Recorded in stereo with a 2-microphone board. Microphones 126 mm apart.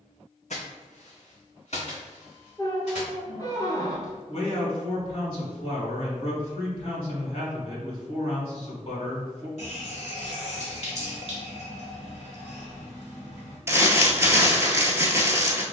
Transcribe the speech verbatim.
Weigh out four pounds of flour and rub three pounds and a half of it with four ounces of butter. Four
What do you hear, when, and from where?
0.5 s footsteps: 60° left (ahead or behind), 0.8 m; by 3.1 s 55° left (ahead or behind), 2.5 m
2.6 s a squeak: 30° left (ahead or behind), 1.1 m
4.3 s a man speaking: 45° left (ahead or behind), 1.8 m
9.6 s a running tap: 60° left (ahead or behind), 1.9 m
13.7 s crumpling: 20° right (ahead or behind), 0.6 m